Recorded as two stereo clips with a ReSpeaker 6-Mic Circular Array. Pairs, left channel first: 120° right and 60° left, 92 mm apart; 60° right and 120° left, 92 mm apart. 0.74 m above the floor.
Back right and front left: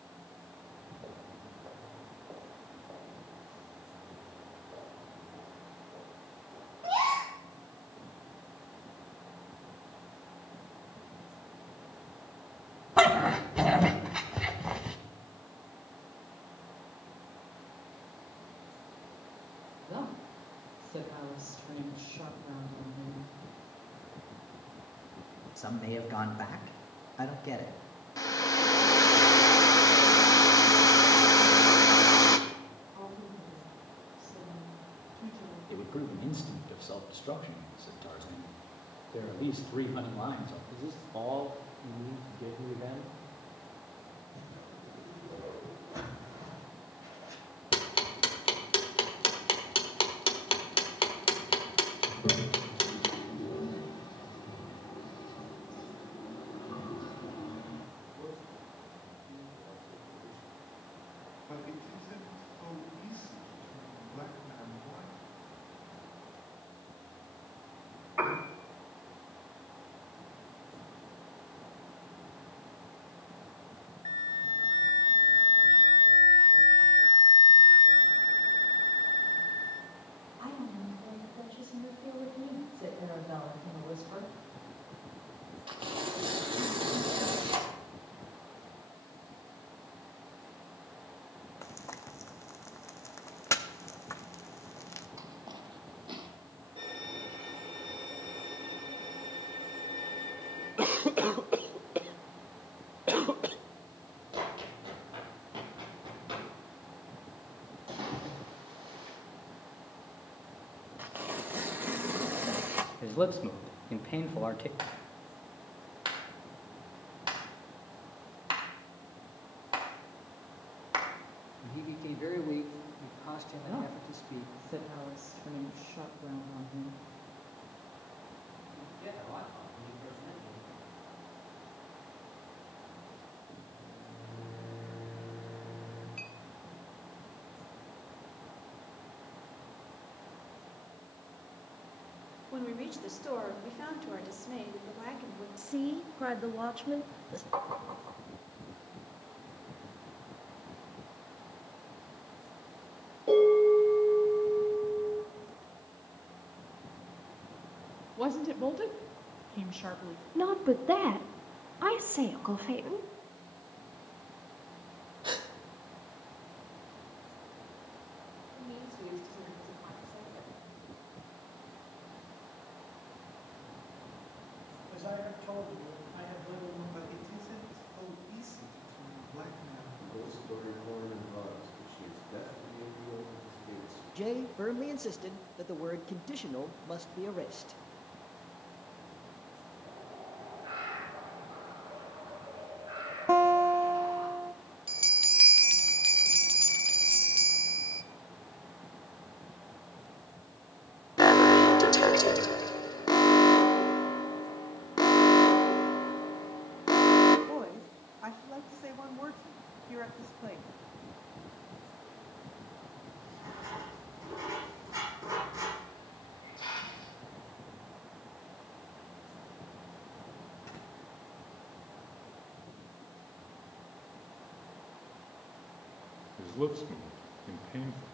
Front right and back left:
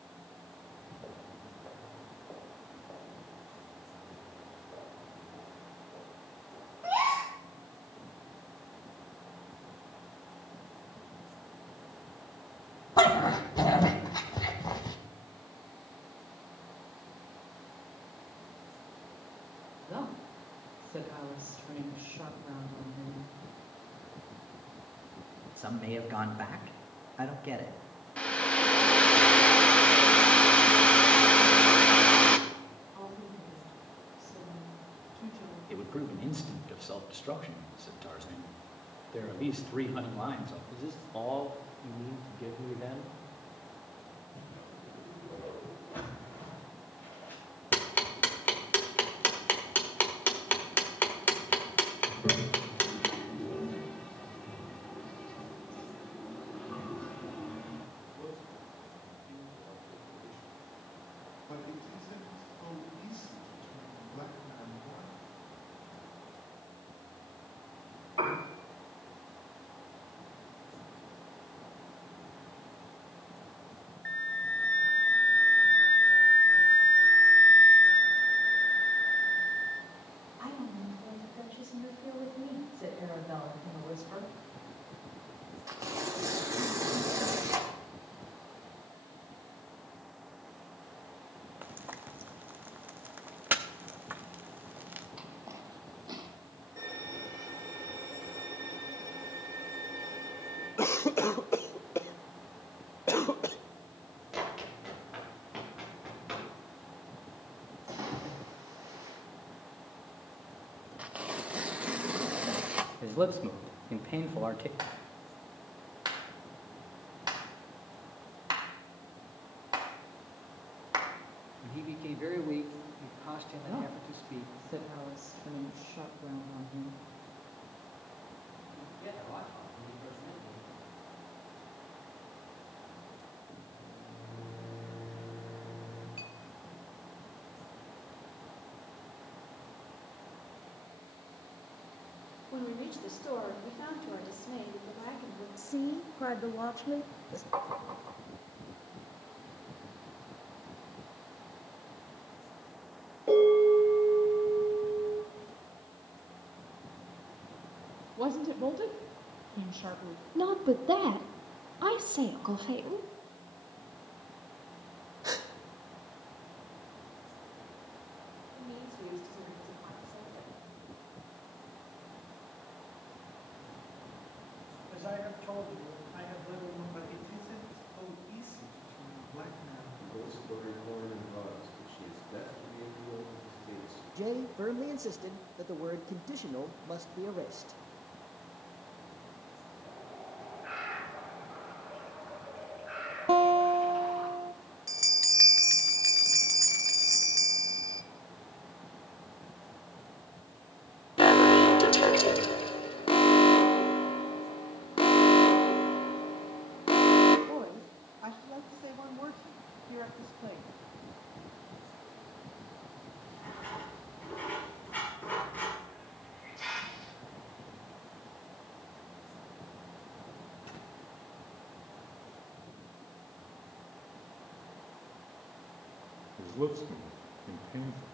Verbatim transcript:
No, said Alice, turning a sharp round on him. Some may have gone back? I don't get it. It would prove an instinct of self-destruction, said Tarzan. There are at least three hundred lines on it. Is this all you need to give me then? said Arabella in a whisper. His lips moved in painful artic. When he became very weak, we cost him an oh. effort to speak, said Alice, turning sharp round on him. Yeah, I thought when you first met me. When we reached the store, we found to our dismay that the wagon would... See, cried the watchman. Wasn't it bolted? Came sharply. Not but that. I say, Uncle Phaeton. As I have told you, I have little room, but it isn't so easy to turn a black man. Those story corn and rods, but she is definitely in the old conspiracy. Jay firmly insisted that the word conditional must be erased. Here at this place. His lips moved in painful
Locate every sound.
0.9 s footsteps: 30° left, 1.3 m; by 6.7 s 10° right, 9.5 m
6.8 s a gasp: 50° left, 4 m
13.0 s a dog barking: 20° right, 1.3 m
19.8 s a woman speaking: 50° left, 3 m
25.6 s a man speaking: 170° right, 2 m
28.2 s a hair dryer: 130° right, 1.0 m
33.0 s a woman speaking: 30° left, 6 m
35.7 s a man speaking: 145° right, 2.5 m
40.7 s a man speaking: 20° left, 1.2 m
44.4 s a whoosh: 10° left, 9 m
47.7 s ticking: 130° right, 1.4 m
52.1 s a toilet flushing: 135° right, 1.2 m
58.0 s a man speaking: 25° left, 8.5 m
61.5 s a man speaking: 50° right, 5.5 m
68.2 s a piano: 120° left, 6.5 m
74.0 s a flute: 135° right, 0.6 m
80.4 s a woman speaking: 45° left, 7.5 m
85.7 s tearing paper: 70° left, 1.7 m
91.6 s frying: 175° right, 0.7 m
95.2 s footsteps: 50° left, 0.8 m; by 96.3 s 85° left, 2.0 m
96.8 s a violin: 60° left, 8 m
100.8 s a cough: 5° right, 0.6 m
104.3 s running footsteps: 35° left, 9 m
107.9 s a splash: 65° left, 6.5 m
111.0 s tearing paper: 70° left, 0.8 m
113.0 s a man speaking: 175° left, 1.1 m
114.8 s a clap: 80° left, 2 m
121.6 s a man speaking: 170° right, 1.7 m
123.6 s a woman speaking: 95° left, 1.2 m
128.8 s a man speaking: 5° right, 5.5 m
133.7 s a microwave: 25° right, 3 m
136.2 s a clink: 40° right, 1.2 m
142.5 s a woman speaking: 30° right, 2 m
145.6 s a woman speaking: 20° right, 0.9 m
147.5 s tapping: 80° left, 1.1 m
153.3 s a bell: 55° left, 8 m
158.2 s a woman speaking: 145° left, 0.8 m
160.3 s a woman speaking: 125° left, 0.9 m
165.2 s a gasp: 75° left, 1.0 m
168.6 s a woman speaking: 90° left, 3.5 m
174.9 s a man speaking: 50° left, 4.5 m
176.9 s a man speaking: 5° left, 5.5 m
180.0 s a man speaking: 65° right, 5.5 m
184.2 s a man speaking: 155° left, 0.7 m
189.8 s a bird: 35° left, 3.5 m
193.3 s a guitar: 125° left, 0.7 m
194.9 s a bell: 65° left, 0.6 m
201.2 s an alarm: 75° right, 0.8 m
207.5 s a woman speaking: 115° left, 1.4 m
213.1 s writing: 10° left, 5.5 m
215.8 s a hiss: 145° right, 2.5 m
220.7 s snoring: 60° right, 3.5 m
226.4 s a man speaking: 135° left, 1.1 m